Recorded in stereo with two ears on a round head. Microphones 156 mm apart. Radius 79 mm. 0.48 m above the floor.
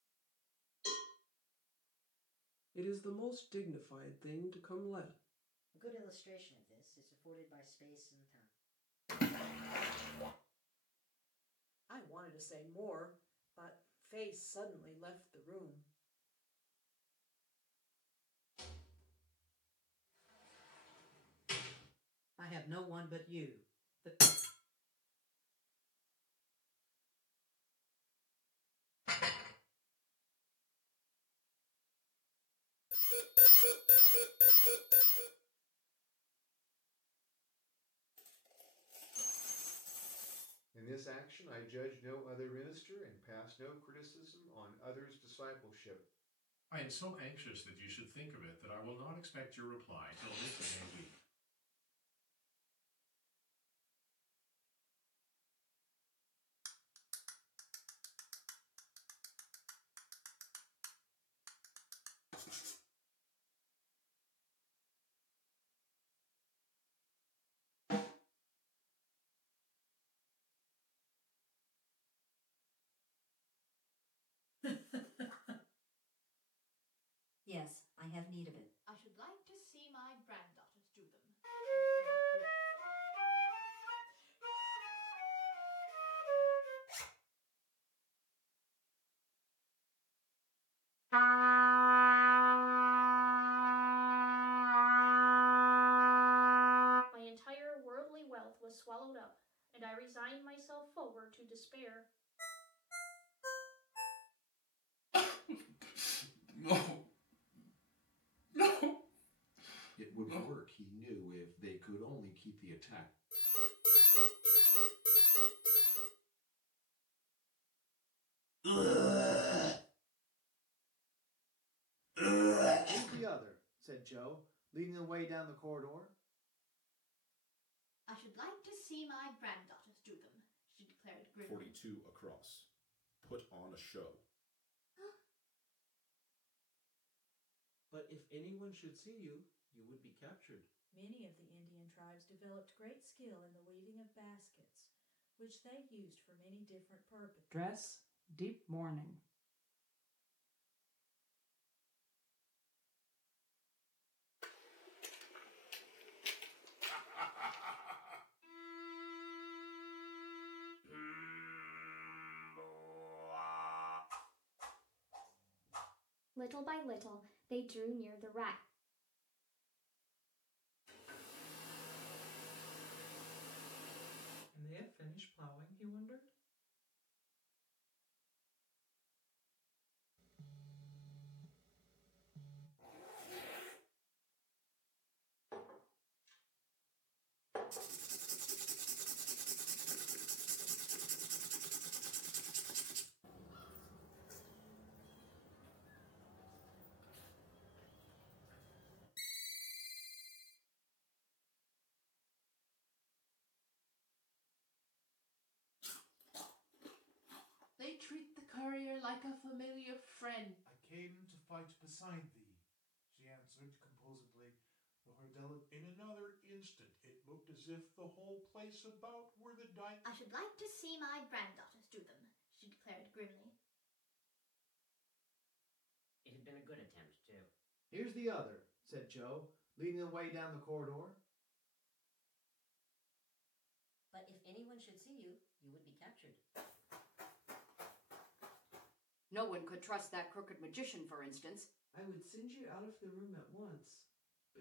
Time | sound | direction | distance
0.8 | a cowbell | 60° left (ahead or behind) | 3 m
2.8 | a woman speaking | 25° left (ahead or behind) | 1.1 m
5.7 | a man speaking | 60° left (ahead or behind) | 2.5 m
9.1 | a splash | 60° left (ahead or behind) | 1.7 m
11.9 | a woman speaking | 10° left (ahead or behind) | 1.0 m
18.6 | a rattle | 50° left (ahead or behind) | 1.2 m
22.4 | a man speaking | 10° right (ahead or behind) | 0.9 m
24.2 | breaking glass | 55° left (ahead or behind) | 1.1 m
29.1 | dishes clattering | 55° left (ahead or behind) | 0.8 m
32.9 | an alarm | 55° left (ahead or behind) | 0.8 m
38.2 | a dropped coin | 25° left (ahead or behind) | 0.7 m
40.7 | a man speaking | 20° left (ahead or behind) | 1.0 m
46.7 | a man speaking | 75° left (ahead or behind) | 3.5 m
50.1 | a sneeze | 40° left (ahead or behind) | 1.0 m
56.6 | cutlery clinking | 15° right (ahead or behind) | 0.7 m
62.3 | writing | 60° left (ahead or behind) | 3.5 m
67.9 | a snare drum | 55° left (ahead or behind) | 2.5 m
74.6 | a giggle | 70° left (ahead or behind) | 3 m
77.5 | a woman speaking | 45° left (ahead or behind) | 1.8 m
78.9 | a woman speaking | 65° left (ahead or behind) | 3 m
81.4 | a flute | 80° left | 3 m
86.9 | a zipper | 70° left (ahead or behind) | 2 m
91.1 | a trumpet | 75° left (ahead or behind) | 1.1 m
97.1 | a woman speaking | 5° left (ahead or behind) | 1.4 m
102.4 | a ringtone | 15° left (ahead or behind) | 0.6 m
105.1 | crying | 55° left (ahead or behind) | 0.9 m
110.0 | a man speaking | 65° left (ahead or behind) | 3.5 m
113.3 | an alarm | 60° left (ahead or behind) | 2.5 m
118.6 | a scream | 60° left (ahead or behind) | 3 m
122.9 | a man speaking | 20° right (ahead or behind) | 0.7 m
128.1 | a woman speaking | 60° left (ahead or behind) | 3 m
131.4 | a man speaking | 55° left (ahead or behind) | 2.5 m
135.0 | a gasp | 50° left (ahead or behind) | 2 m
137.9 | a woman speaking | 70° left (ahead or behind) | 3 m
140.9 | a woman speaking | 40° left (ahead or behind) | 1.6 m
147.5 | a woman speaking | 10° right (ahead or behind) | 0.7 m
154.4 | footsteps | 45° left (ahead or behind) | 1.2 m
156.9 | laughter | 10° left (ahead or behind) | 1.3 m
158.4 | a violin | 50° left (ahead or behind) | 1.8 m
160.8 | singing | 45° left (ahead or behind) | 1.0 m
164.1 | a whoosh | 55° left (ahead or behind) | 2.5 m
166.4 | a woman speaking | 5° right (ahead or behind) | 0.9 m
170.9 | a hair dryer | 70° left (ahead or behind) | 2 m
174.5 | a woman speaking | 60° left (ahead or behind) | 2 m
180.2 | a phone buzzing | 65° right (ahead or behind) | 0.6 m
182.8 | a zipper | 70° left (ahead or behind) | 2 m
185.5 | a clink | 10° left (ahead or behind) | 1.0 m
187.7 | writing | 50° right (ahead or behind) | 0.6 m
193.2 | footsteps | 50° left (ahead or behind) | 1.0 m
199.2 | a ringtone | 30° left (ahead or behind) | 0.6 m
205.8 | chewing | 80° left | 1.6 m
207.8 | a woman speaking | 25° left (ahead or behind) | 1.1 m
210.7 | a man speaking | 65° left (ahead or behind) | 2.5 m
215.7 | a man speaking | 5° left (ahead or behind) | 1.2 m
220.0 | a woman speaking | 70° left (ahead or behind) | 2.5 m
226.2 | a man speaking | 45° left (ahead or behind) | 1.8 m
227.9 | a man speaking | 15° right (ahead or behind) | 1.2 m
234.1 | a woman speaking | 55° left (ahead or behind) | 2.5 m
236.6 | running footsteps | 65° left (ahead or behind) | 2 m
239.3 | a woman speaking | 10° left (ahead or behind) | 0.9 m
241.9 | a woman speaking | 60° left (ahead or behind) | 1.9 m